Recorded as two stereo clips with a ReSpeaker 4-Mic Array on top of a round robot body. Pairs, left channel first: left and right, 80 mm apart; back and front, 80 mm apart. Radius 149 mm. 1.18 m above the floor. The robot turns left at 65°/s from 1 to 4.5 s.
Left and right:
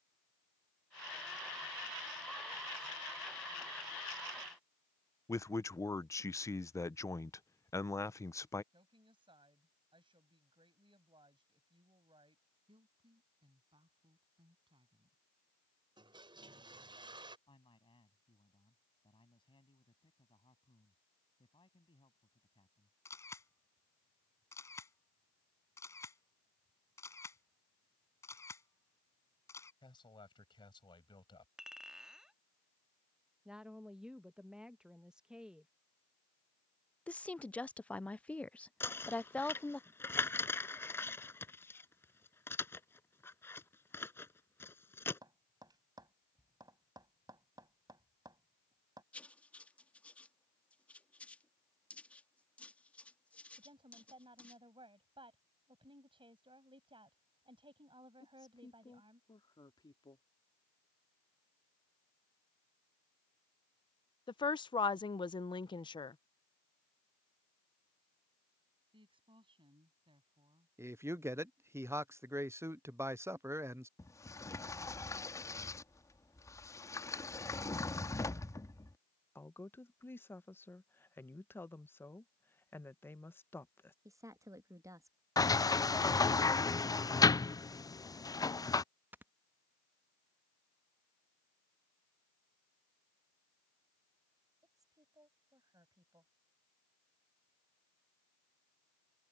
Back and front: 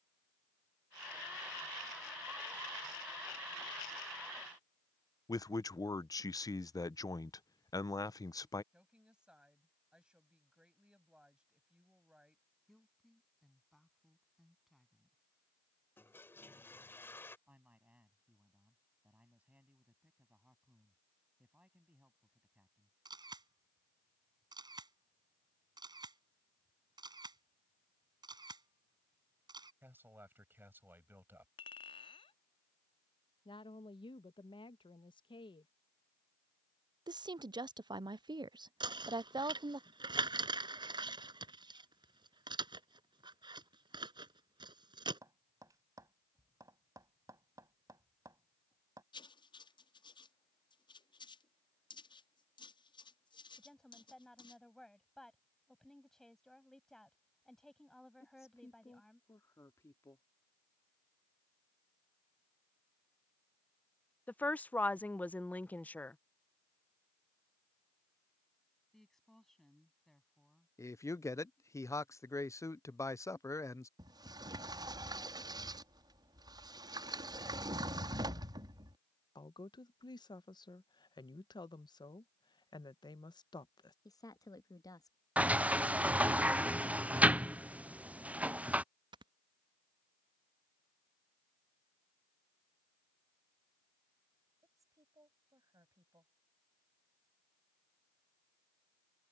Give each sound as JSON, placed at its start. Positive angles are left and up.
{"t": 5.3, "sound": "a man speaking", "azimuth_deg": 140}
{"t": 8.7, "sound": "a woman speaking", "azimuth_deg": -80}
{"t": 12.7, "sound": "a woman speaking", "azimuth_deg": -90}
{"t": 16.0, "sound": "a toilet flushing", "azimuth_deg": -115}
{"t": 17.5, "sound": "a man speaking", "azimuth_deg": 75}
{"t": 23.1, "sound": "a camera shutter", "azimuth_deg": 35}
{"t": 29.8, "sound": "a man speaking", "azimuth_deg": 65}
{"t": 31.6, "sound": "a clink", "azimuth_deg": -175}
{"t": 33.5, "sound": "a woman speaking", "azimuth_deg": -170}
{"t": 37.1, "sound": "a woman speaking", "azimuth_deg": 15}
{"t": 38.8, "sound": "knocking", "azimuth_deg": 25}
{"t": 45.2, "sound": "tapping", "azimuth_deg": -50}
{"t": 49.1, "sound": "writing", "azimuth_deg": 165}
{"t": 53.6, "sound": "a woman speaking", "azimuth_deg": -95}
{"t": 58.2, "sound": "a woman speaking", "azimuth_deg": 125}
{"t": 64.3, "sound": "a woman speaking", "azimuth_deg": 110}
{"t": 68.9, "sound": "a woman speaking", "azimuth_deg": -95}
{"t": 70.8, "sound": "a man speaking", "azimuth_deg": -140}
{"t": 74.0, "sound": "a sliding door", "azimuth_deg": 35}
{"t": 79.3, "sound": "a woman speaking", "azimuth_deg": 150}
{"t": 84.0, "sound": "a woman speaking", "azimuth_deg": -140}
{"t": 85.4, "sound": "a sliding door", "azimuth_deg": 70}
{"t": 89.1, "sound": "snoring", "azimuth_deg": -25}
{"t": 94.6, "sound": "a woman speaking", "azimuth_deg": -45}